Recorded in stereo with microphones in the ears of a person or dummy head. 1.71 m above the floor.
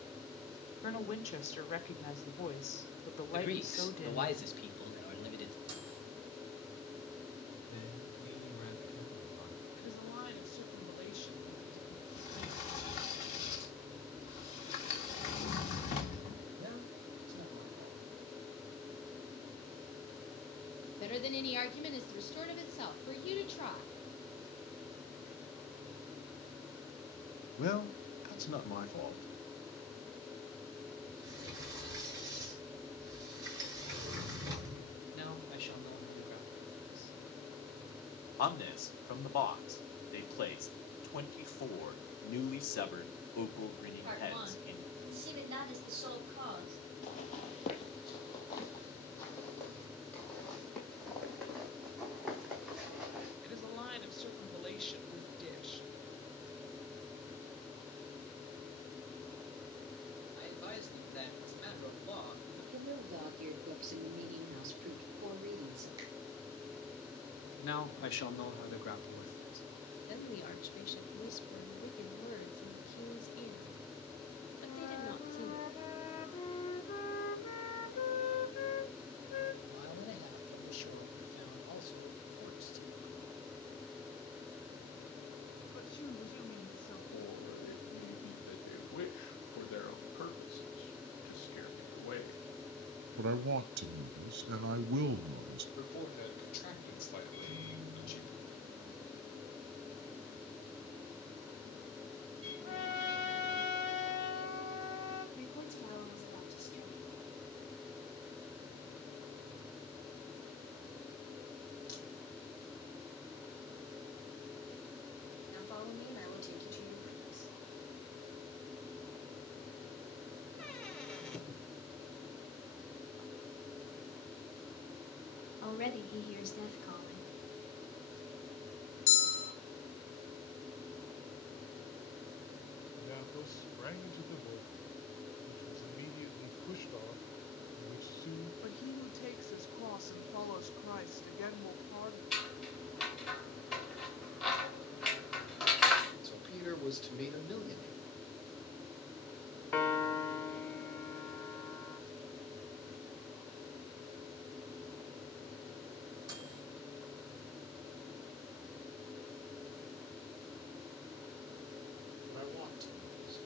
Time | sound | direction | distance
0.8 | a woman speaking | 40° left (ahead or behind) | 1.3 m
3.3 | a man speaking | 45° left (ahead or behind) | 2.5 m
5.7 | a microwave | 30° right (ahead or behind) | 7 m
7.7 | a man speaking | 40° left (ahead or behind) | 3 m
9.8 | a woman speaking | 75° left (ahead or behind) | 2 m
11.9 | a sliding door | 40° left (ahead or behind) | 1.5 m
16.6 | a man speaking | 25° right (ahead or behind) | 6.5 m
21.0 | a woman speaking | 35° left (ahead or behind) | 1.1 m
27.6 | a man speaking | 50° left (ahead or behind) | 1.1 m
31.0 | a sliding door | 20° right (ahead or behind) | 7.5 m
35.1 | a man speaking | 60° left (ahead or behind) | 3.5 m
38.4 | a man speaking | 60° left (ahead or behind) | 1.4 m
44.0 | a woman speaking | 35° right (ahead or behind) | 6.5 m
47.0 | footsteps | 40° left (ahead or behind) | 3 m
53.4 | a woman speaking | centre (ahead or behind) | 1.8 m
60.4 | a man speaking | 10° left (ahead or behind) | 4.5 m
62.7 | a woman speaking | 45° right (ahead or behind) | 4.5 m
66.0 | a finger snap | 25° right (ahead or behind) | 5.5 m
67.6 | a man speaking | 70° left (ahead or behind) | 2 m
70.1 | a woman speaking | 45° left (ahead or behind) | 1.7 m
74.6 | a flute | 35° left (ahead or behind) | 0.9 m
79.6 | a man speaking | 75° left (ahead or behind) | 1.9 m
85.7 | a woman speaking | 25° left (ahead or behind) | 2 m
87.1 | a man speaking | 75° left (ahead or behind) | 1.6 m
93.2 | a man speaking | 75° right (ahead or behind) | 0.6 m
95.8 | a man speaking | 50° left (ahead or behind) | 4 m
97.3 | a microwave | 40° right (ahead or behind) | 6 m
102.6 | a trumpet | 65° left (ahead or behind) | 3 m
105.3 | a woman speaking | 30° left (ahead or behind) | 3.5 m
111.9 | a crack | 20° left (ahead or behind) | 4 m
115.5 | a woman speaking | 15° left (ahead or behind) | 4 m
120.6 | a squeak | 5° left (ahead or behind) | 0.7 m
125.6 | a woman speaking | 50° left (ahead or behind) | 3 m
129.1 | a bell | 70° left (ahead or behind) | 2.5 m
133.0 | a man speaking | 20° left (ahead or behind) | 1.0 m
138.6 | a woman speaking | 65° left (ahead or behind) | 0.8 m
142.3 | scissors | centre (ahead or behind) | 3.5 m
146.2 | a man speaking | 5° left (ahead or behind) | 2.5 m
149.7 | a piano | 15° left (ahead or behind) | 0.8 m
156.3 | a microwave | 20° right (ahead or behind) | 7 m
162.3 | a man speaking | 25° right (ahead or behind) | 4.5 m